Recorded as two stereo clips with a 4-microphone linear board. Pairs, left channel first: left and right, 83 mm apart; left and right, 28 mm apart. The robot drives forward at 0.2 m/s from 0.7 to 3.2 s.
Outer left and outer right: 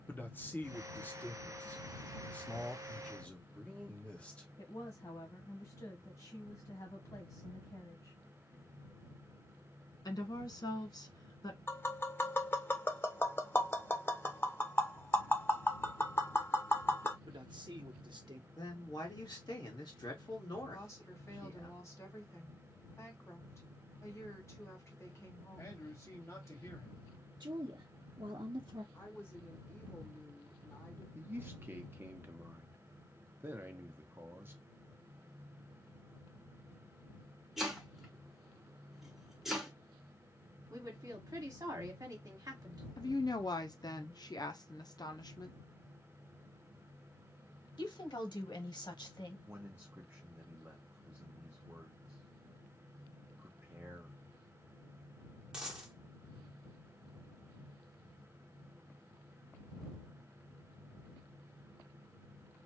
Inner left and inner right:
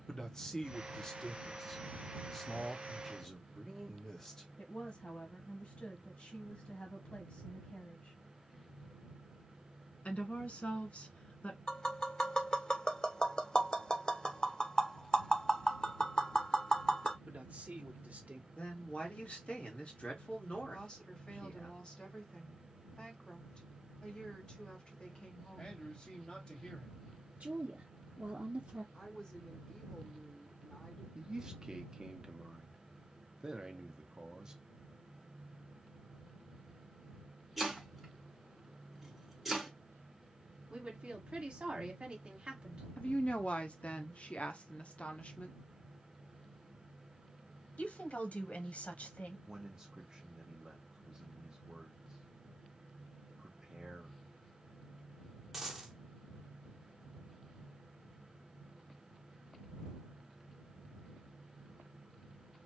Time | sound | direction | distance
0.1 | a man speaking | 25° left (ahead or behind) | 0.8 m
4.6 | a woman speaking | 60° left (ahead or behind) | 1.0 m
10.1 | a woman speaking | 55° left (ahead or behind) | 1.1 m
11.7 | tapping | 30° left (ahead or behind) | 0.6 m
17.3 | a man speaking | 70° right (ahead or behind) | 0.9 m
18.6 | a man speaking | 60° left (ahead or behind) | 1.5 m
20.7 | a woman speaking | 40° left (ahead or behind) | 1.4 m
25.6 | a man speaking | 35° left (ahead or behind) | 1.6 m
27.4 | a woman speaking | 55° right (ahead or behind) | 0.8 m
28.9 | a woman speaking | 30° left (ahead or behind) | 1.3 m
31.1 | a man speaking | 25° right (ahead or behind) | 0.8 m
37.6 | chopping | 5° right (ahead or behind) | 1.4 m
40.7 | a woman speaking | 45° right (ahead or behind) | 1.4 m
43.0 | a woman speaking | 55° left (ahead or behind) | 0.5 m
47.8 | a woman speaking | 65° left (ahead or behind) | 0.8 m
49.5 | a man speaking | 25° right (ahead or behind) | 0.7 m
55.5 | a dropped coin | 10° right (ahead or behind) | 1.3 m